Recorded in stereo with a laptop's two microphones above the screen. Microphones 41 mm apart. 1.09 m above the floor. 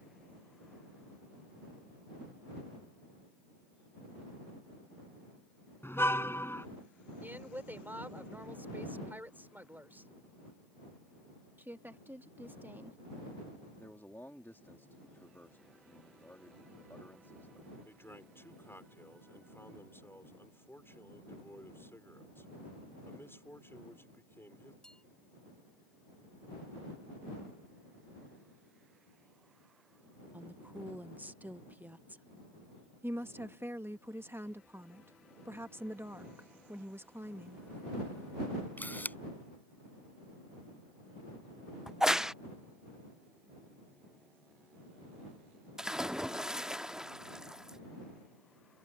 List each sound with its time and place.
5.8 s a car horn: 75° left (ahead or behind)
7.2 s a woman speaking: 55° right (ahead or behind)
11.6 s a woman speaking: 55° right (ahead or behind)
13.8 s a man speaking: 65° left (ahead or behind)
17.9 s a man speaking: 80° left
24.8 s a bell: 15° left (ahead or behind)
30.3 s a woman speaking: 45° right (ahead or behind)
33.0 s a woman speaking: 80° right
38.8 s a camera shutter: 45° left (ahead or behind)
41.9 s a crack: 10° right (ahead or behind)
45.8 s a splash: 20° right (ahead or behind)